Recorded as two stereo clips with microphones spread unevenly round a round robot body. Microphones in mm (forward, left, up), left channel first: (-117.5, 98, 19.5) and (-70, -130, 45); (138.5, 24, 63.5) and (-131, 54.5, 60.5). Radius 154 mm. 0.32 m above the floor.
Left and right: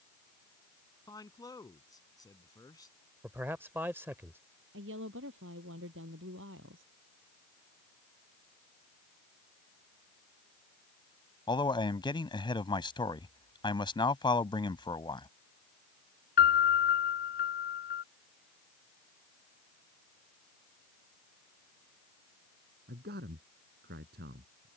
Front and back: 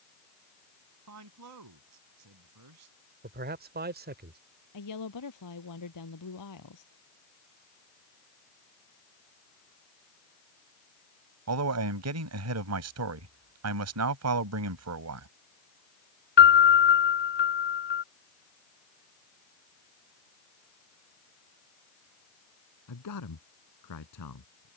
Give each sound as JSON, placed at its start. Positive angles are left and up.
{"t": 1.1, "sound": "a man speaking", "azimuth_deg": 175}
{"t": 3.2, "sound": "a man speaking", "azimuth_deg": -165}
{"t": 4.7, "sound": "a woman speaking", "azimuth_deg": -25}
{"t": 11.5, "sound": "a man speaking", "azimuth_deg": 170}
{"t": 16.4, "sound": "a piano", "azimuth_deg": 45}
{"t": 22.9, "sound": "a man speaking", "azimuth_deg": -20}